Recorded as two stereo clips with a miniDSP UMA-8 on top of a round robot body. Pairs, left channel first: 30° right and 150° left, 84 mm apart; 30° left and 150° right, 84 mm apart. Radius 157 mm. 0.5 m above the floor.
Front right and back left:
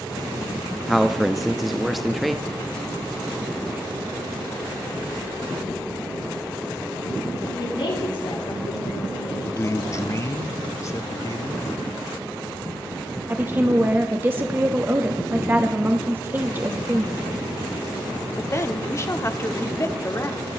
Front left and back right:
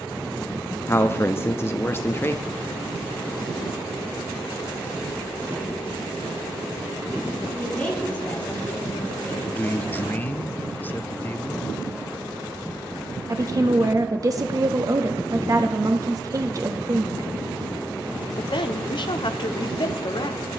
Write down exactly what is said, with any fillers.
How, for instance, is it worse than trade? Do you dream? said the beetle. I became aware of a disagreeable odor, like that of a monkey's cage ill-cleaned. But then we shall have to refit the raft.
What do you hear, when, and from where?
0.9 s a man speaking: 60° left, 1.0 m
7.4 s a woman speaking: 40° right, 7.5 m
9.4 s a man speaking: 20° right, 0.7 m
13.3 s a woman speaking: 155° right, 1.3 m
18.4 s a woman speaking: 20° left, 1.5 m